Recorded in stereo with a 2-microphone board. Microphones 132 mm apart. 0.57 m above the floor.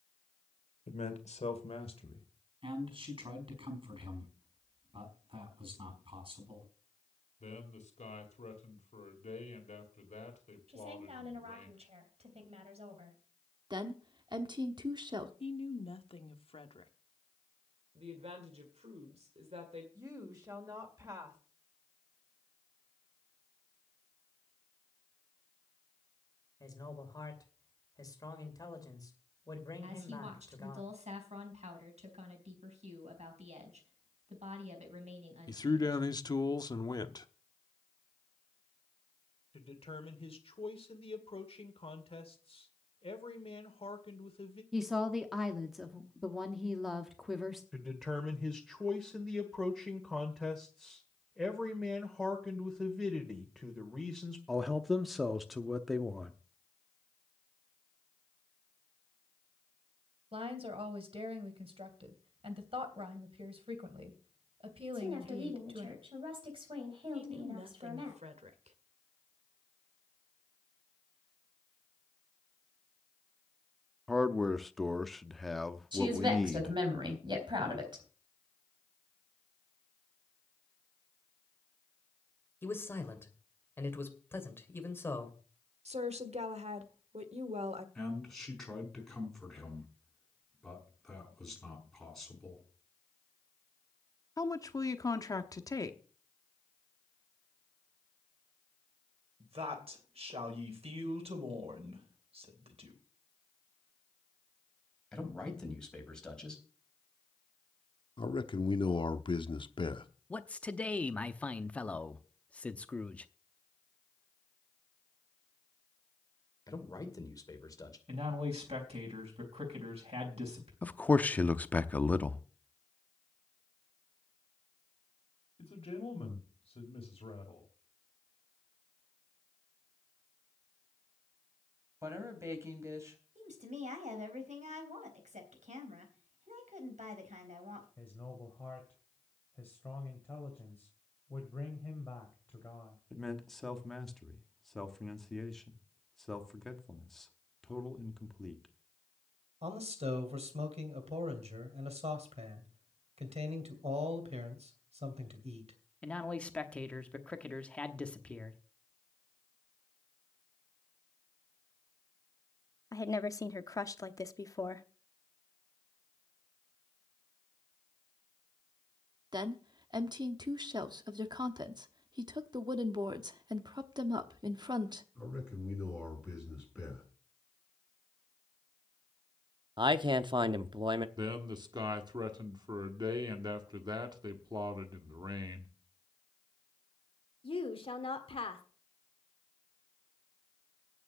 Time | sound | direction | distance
0.9 | a man speaking | 70° left (ahead or behind) | 1.8 m
2.6 | a man speaking | 45° right (ahead or behind) | 4.5 m
7.4 | a man speaking | 70° left (ahead or behind) | 2.5 m
10.7 | a woman speaking | 55° right (ahead or behind) | 3.5 m
13.7 | a woman speaking | 35° right (ahead or behind) | 0.9 m
15.4 | a woman speaking | 50° left (ahead or behind) | 1.0 m
17.9 | a woman speaking | 55° right (ahead or behind) | 1.9 m
19.9 | a woman speaking | 30° right (ahead or behind) | 2.5 m
26.6 | a man speaking | 30° left (ahead or behind) | 3 m
29.8 | a woman speaking | 60° right (ahead or behind) | 3.5 m
35.5 | a man speaking | 30° left (ahead or behind) | 0.9 m
39.5 | a man speaking | 50° left (ahead or behind) | 2 m
44.7 | a woman speaking | centre (ahead or behind) | 1.0 m
47.7 | a man speaking | 5° right (ahead or behind) | 1.6 m
54.5 | a man speaking | centre (ahead or behind) | 0.6 m
60.3 | a woman speaking | 50° right (ahead or behind) | 2.5 m
64.9 | a woman speaking | 45° right (ahead or behind) | 3.5 m
67.1 | a woman speaking | 60° right (ahead or behind) | 1.6 m
74.1 | a man speaking | centre (ahead or behind) | 0.6 m
75.9 | a woman speaking | 40° right (ahead or behind) | 4 m
82.6 | a man speaking | 20° left (ahead or behind) | 2.5 m
85.8 | a woman speaking | 60° right (ahead or behind) | 1.4 m
88.0 | a man speaking | 5° left (ahead or behind) | 5.5 m
94.4 | a woman speaking | 30° left (ahead or behind) | 0.9 m
99.4 | a woman speaking | 50° right (ahead or behind) | 3 m
105.1 | a man speaking | 5° left (ahead or behind) | 4 m
108.2 | a man speaking | 40° left (ahead or behind) | 0.9 m
110.3 | a man speaking | 10° left (ahead or behind) | 0.6 m
116.7 | a man speaking | 30° left (ahead or behind) | 2.5 m
118.1 | a man speaking | 55° right (ahead or behind) | 4 m
120.8 | a man speaking | 15° left (ahead or behind) | 0.6 m
125.6 | a man speaking | 45° left (ahead or behind) | 2.5 m
132.0 | a woman speaking | 25° right (ahead or behind) | 3.5 m
133.3 | a woman speaking | 70° right (ahead or behind) | 4 m
138.0 | a man speaking | 15° left (ahead or behind) | 2 m
143.1 | a man speaking | centre (ahead or behind) | 1.3 m
149.6 | a man speaking | 60° right (ahead or behind) | 2.5 m
156.0 | a man speaking | 10° left (ahead or behind) | 1.1 m
162.9 | a woman speaking | 25° left (ahead or behind) | 0.7 m
169.3 | a woman speaking | 35° right (ahead or behind) | 1.0 m
175.2 | a man speaking | 5° right (ahead or behind) | 6.5 m
179.8 | a man speaking | 40° right (ahead or behind) | 0.7 m
181.2 | a man speaking | 35° right (ahead or behind) | 1.5 m
187.4 | a woman speaking | 45° left (ahead or behind) | 1.9 m